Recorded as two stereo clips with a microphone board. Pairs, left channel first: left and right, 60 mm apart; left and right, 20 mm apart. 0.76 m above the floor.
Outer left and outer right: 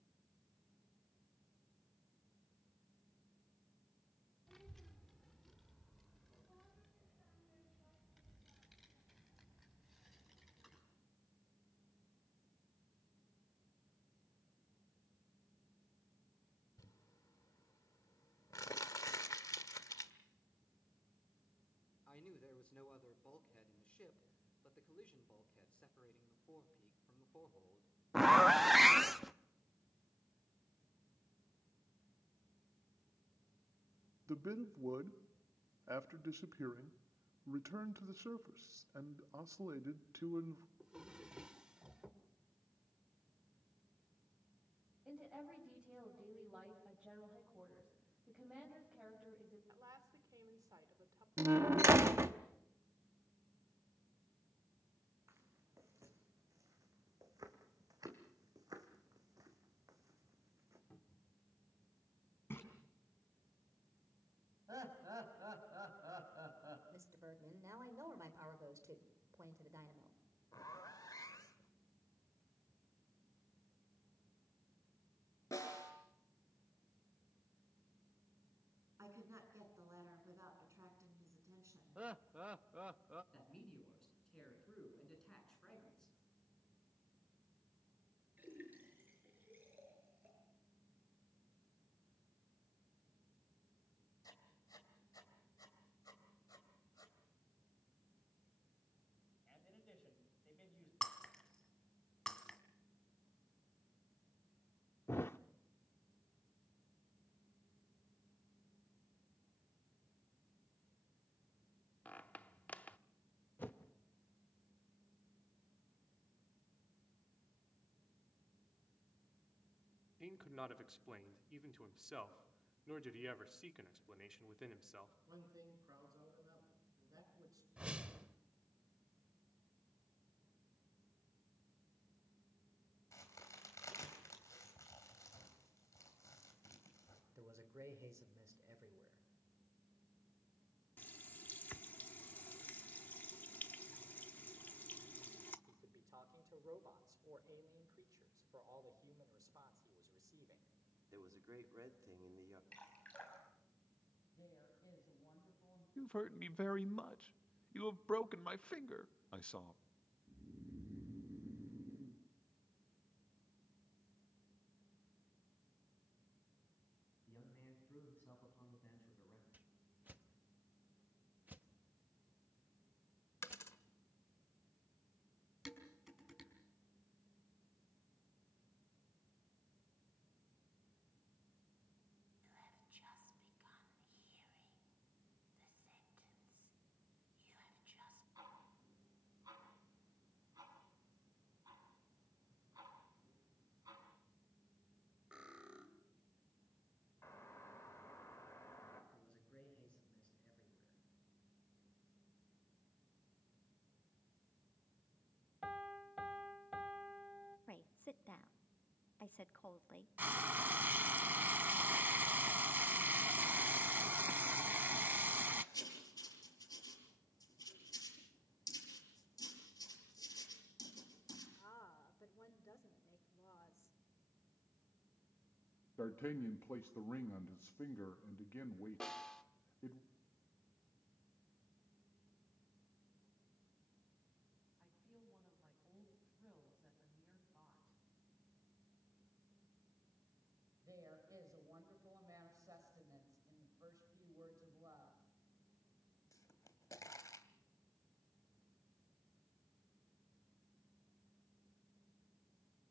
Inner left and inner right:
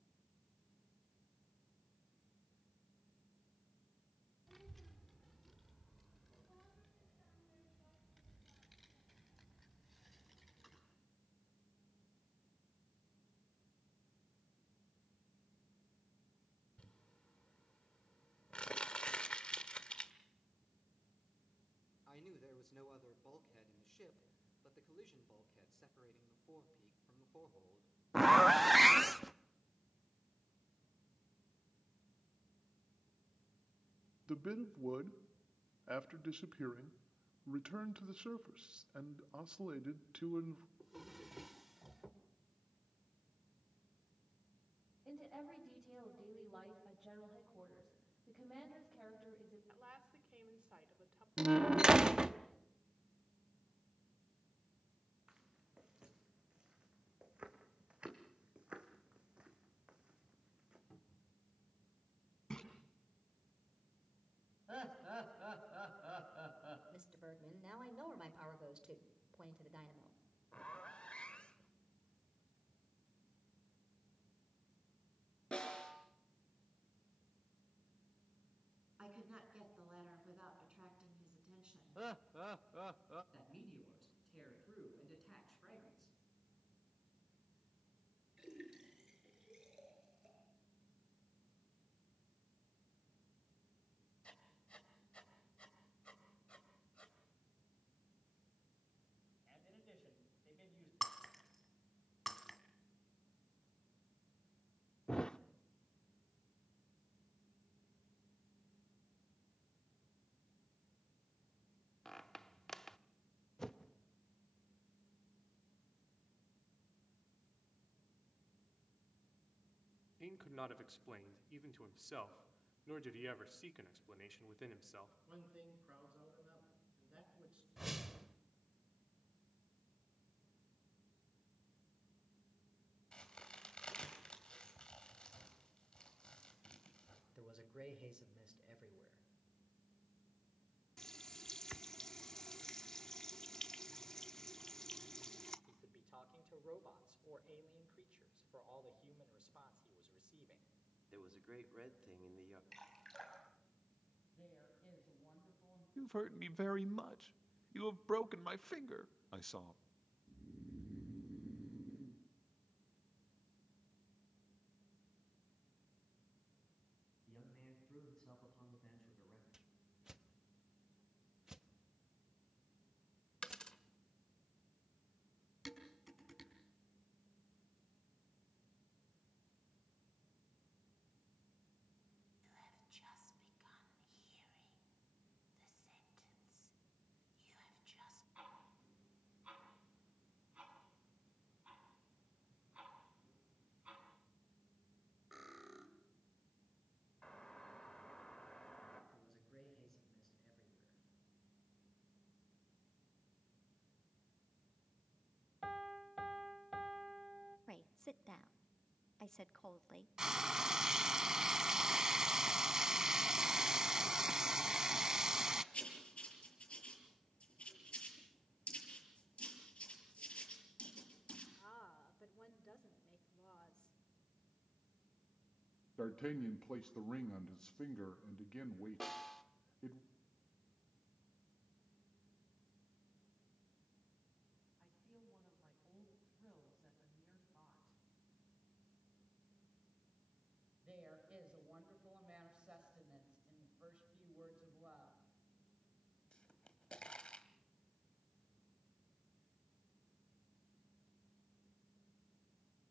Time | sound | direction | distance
4.5 | a child speaking | 5° left (ahead or behind) | 1.7 m
16.8 | crumpling | 70° left (ahead or behind) | 1.4 m
22.1 | a man speaking | 20° left (ahead or behind) | 1.9 m
28.1 | a zipper | 5° right (ahead or behind) | 0.5 m
34.3 | a man speaking | 55° right (ahead or behind) | 0.9 m
40.8 | a drawer | 15° right (ahead or behind) | 1.6 m
45.0 | a woman speaking | 15° right (ahead or behind) | 5.5 m
49.7 | a woman speaking | 75° right (ahead or behind) | 2.5 m
51.4 | a door slam | 50° right (ahead or behind) | 0.9 m
55.3 | footsteps | 50° right (ahead or behind) | 3.5 m
60.9 | a cupboard door | 20° left (ahead or behind) | 1.8 m
62.5 | a splash | 35° left (ahead or behind) | 4 m
64.7 | laughter | 65° right (ahead or behind) | 5.5 m
66.9 | a woman speaking | 55° right (ahead or behind) | 3 m
70.5 | a zipper | 85° left | 1.2 m
75.5 | a snare drum | 55° left (ahead or behind) | 6.5 m
79.0 | a woman speaking | 50° right (ahead or behind) | 7.5 m
82.0 | laughter | 20° right (ahead or behind) | 0.7 m
83.3 | a man speaking | 10° left (ahead or behind) | 10 m
88.4 | a splash | 30° right (ahead or behind) | 7.5 m
94.2 | writing | 80° left | 3.5 m
99.5 | a man speaking | 15° left (ahead or behind) | 5 m
101.0 | breaking glass | 10° left (ahead or behind) | 1.9 m
105.1 | a thud | 40° left (ahead or behind) | 0.5 m
112.0 | a squeak | 25° left (ahead or behind) | 0.6 m
113.6 | a whoosh | 30° left (ahead or behind) | 1.0 m
120.2 | a man speaking | 10° right (ahead or behind) | 1.6 m
125.3 | a man speaking | 75° right (ahead or behind) | 9 m
127.8 | a whoosh | 20° right (ahead or behind) | 1.1 m
133.1 | a crack | 55° left (ahead or behind) | 4.5 m
137.3 | a man speaking | 55° right (ahead or behind) | 2 m
141.0 | a running tap | 30° left (ahead or behind) | 0.9 m
145.7 | a man speaking | 70° right (ahead or behind) | 2.5 m
151.1 | a man speaking | 65° right (ahead or behind) | 1.9 m
152.7 | dripping | 20° left (ahead or behind) | 6.5 m
154.3 | a woman speaking | 70° left (ahead or behind) | 4 m
156.0 | a man speaking | 20° left (ahead or behind) | 0.5 m
160.3 | snoring | 45° right (ahead or behind) | 2.5 m
167.3 | a man speaking | 30° left (ahead or behind) | 5 m
169.5 | a whoosh | 30° right (ahead or behind) | 0.9 m
173.4 | a dropped coin | 45° left (ahead or behind) | 1.1 m
175.7 | dishes clattering | 5° right (ahead or behind) | 5 m
182.4 | whispering | 25° right (ahead or behind) | 0.5 m
188.3 | ticking | 80° right | 8 m
195.3 | cutlery clinking | 15° right (ahead or behind) | 2.5 m
197.2 | a doorbell | 45° left (ahead or behind) | 4.5 m
199.1 | a man speaking | 20° left (ahead or behind) | 9.5 m
205.6 | a piano | 15° right (ahead or behind) | 1.1 m
207.7 | a woman speaking | 30° left (ahead or behind) | 0.8 m
210.2 | frying | 35° right (ahead or behind) | 0.9 m
215.7 | writing | 85° left | 6 m
221.6 | a woman speaking | 55° left (ahead or behind) | 2 m
226.0 | a man speaking | 40° left (ahead or behind) | 1.2 m
229.0 | a snare drum | 10° left (ahead or behind) | 1.2 m
234.8 | a woman speaking | 10° right (ahead or behind) | 5 m
240.8 | a woman speaking | 65° right (ahead or behind) | 4 m
246.3 | a pop | 65° left (ahead or behind) | 1.7 m